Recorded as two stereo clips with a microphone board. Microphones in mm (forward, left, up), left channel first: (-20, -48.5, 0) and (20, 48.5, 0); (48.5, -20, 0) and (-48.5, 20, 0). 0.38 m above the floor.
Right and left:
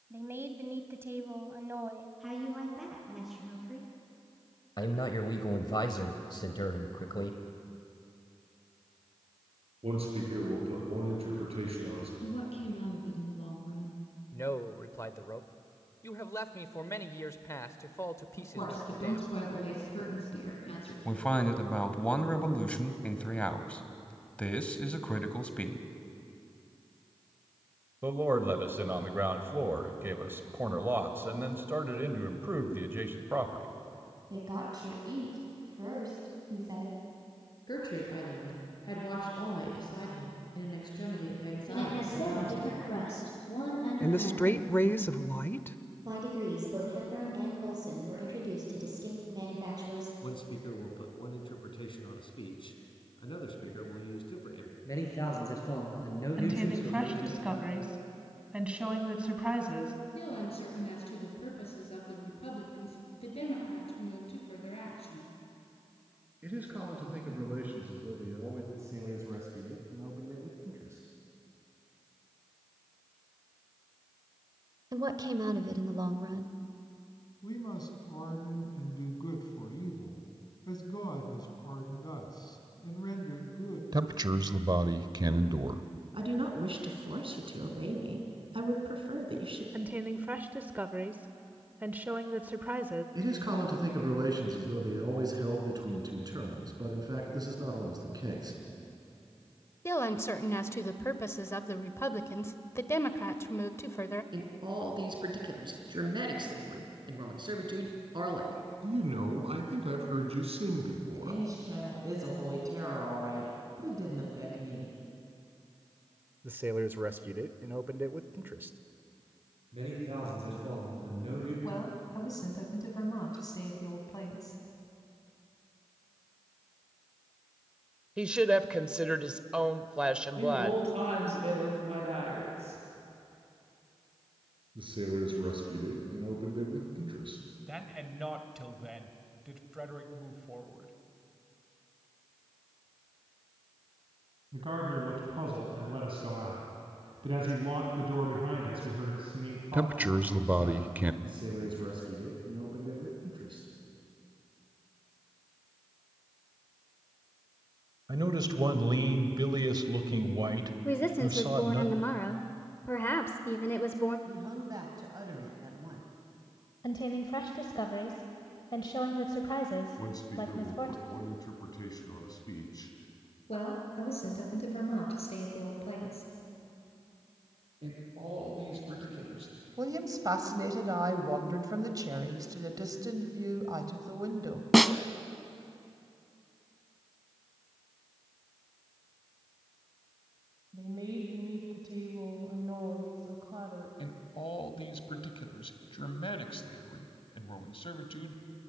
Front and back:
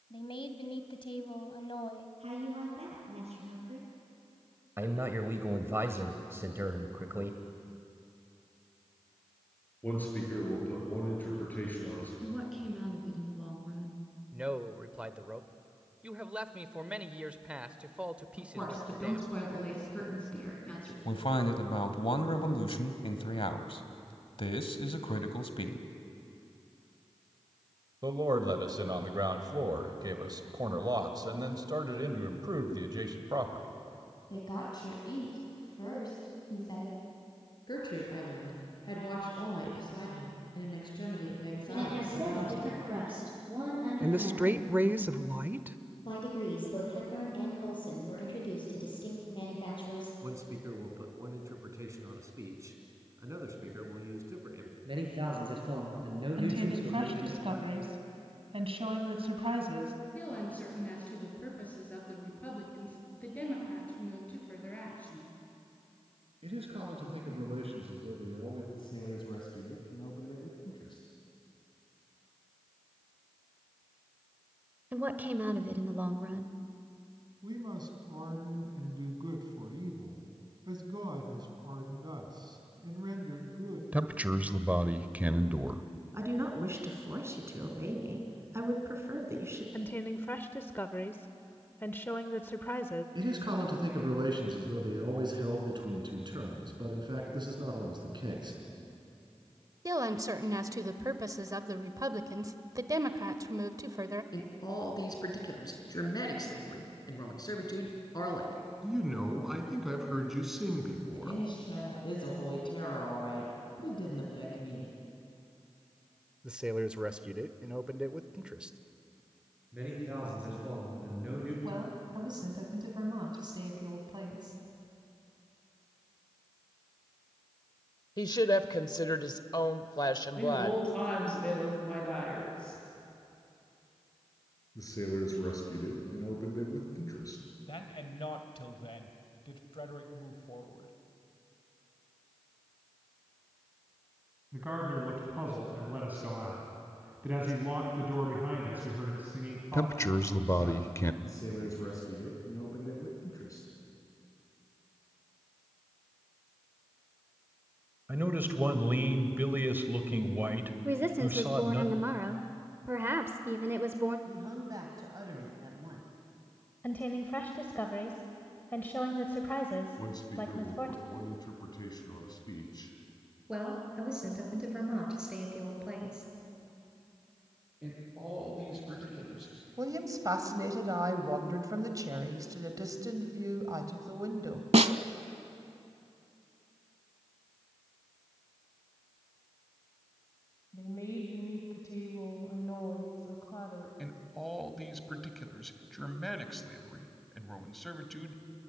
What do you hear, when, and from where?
0.1 s a woman speaking: 5° left, 1.9 m
2.2 s a woman speaking: 155° left, 5 m
4.8 s a man speaking: 145° right, 1.4 m
9.8 s a man speaking: 50° left, 7.5 m
12.2 s a woman speaking: 115° right, 4.5 m
14.3 s a man speaking: 135° right, 1.1 m
18.4 s a woman speaking: 100° right, 4 m
21.1 s a man speaking: 35° right, 1.9 m
28.0 s a man speaking: 130° left, 2 m
34.3 s a woman speaking: 20° left, 3.5 m
37.7 s a woman speaking: 65° right, 5.5 m
41.7 s a woman speaking: 130° right, 8.5 m
44.0 s a woman speaking: 155° right, 0.9 m
46.0 s a woman speaking: 15° left, 9.5 m
50.2 s a man speaking: 145° right, 4 m
54.9 s a man speaking: 170° right, 5.5 m
56.4 s a woman speaking: 145° left, 3.5 m
60.1 s a woman speaking: 100° right, 7.5 m
66.4 s a man speaking: 140° left, 6.5 m
68.7 s a man speaking: 10° left, 2.5 m
74.9 s a woman speaking: 90° left, 1.5 m
77.4 s a man speaking: 160° right, 4 m
83.9 s a man speaking: 90° left, 1.2 m
86.1 s a woman speaking: 95° left, 4 m
89.7 s a woman speaking: 20° left, 0.9 m
93.2 s a man speaking: 115° left, 5 m
99.8 s a woman speaking: 165° right, 1.3 m
104.3 s a man speaking: 25° left, 4.5 m
108.8 s a man speaking: 70° left, 3.5 m
111.1 s a woman speaking: 15° left, 4.5 m
116.4 s a man speaking: 95° left, 0.9 m
119.7 s a man speaking: 80° left, 7 m
121.6 s a woman speaking: 165° right, 3.5 m
128.2 s a woman speaking: 10° right, 1.0 m
130.4 s a woman speaking: 55° left, 8.5 m
134.8 s a man speaking: 35° left, 5 m
137.7 s a man speaking: 15° right, 2 m
144.5 s a man speaking: 85° left, 3 m
149.7 s a man speaking: 10° left, 1.0 m
151.2 s a man speaking: 35° left, 4 m
158.1 s a man speaking: 95° left, 1.9 m
160.8 s a woman speaking: 160° right, 1.0 m
164.3 s a man speaking: 110° left, 2.5 m
166.8 s a woman speaking: 90° right, 1.6 m
170.0 s a man speaking: 65° right, 3.5 m
173.5 s a woman speaking: 120° right, 6.5 m
177.8 s a man speaking: 80° left, 10 m
179.8 s a woman speaking: 110° left, 2.5 m
184.7 s a snare drum: 160° left, 0.8 m
190.7 s a woman speaking: 30° left, 2.5 m
194.0 s a man speaking: 110° right, 2 m